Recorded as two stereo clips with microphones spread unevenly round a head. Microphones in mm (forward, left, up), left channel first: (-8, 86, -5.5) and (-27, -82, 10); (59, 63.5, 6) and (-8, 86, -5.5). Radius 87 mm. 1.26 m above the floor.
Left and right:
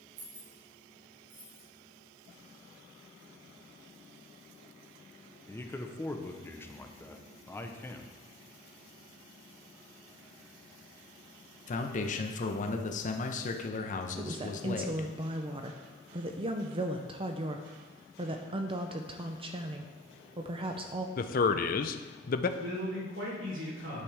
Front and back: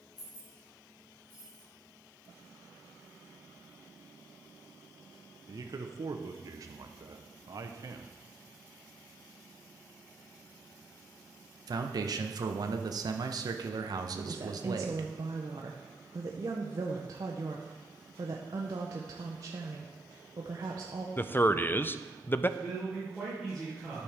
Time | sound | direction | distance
0.2 | keys jangling | 40° right | 3.5 m
5.5 | a man speaking | 155° left | 0.8 m
11.7 | a man speaking | 130° left | 0.8 m
14.2 | a woman speaking | 155° right | 0.6 m
21.2 | a man speaking | 45° left | 0.6 m
22.6 | a man speaking | 110° right | 4 m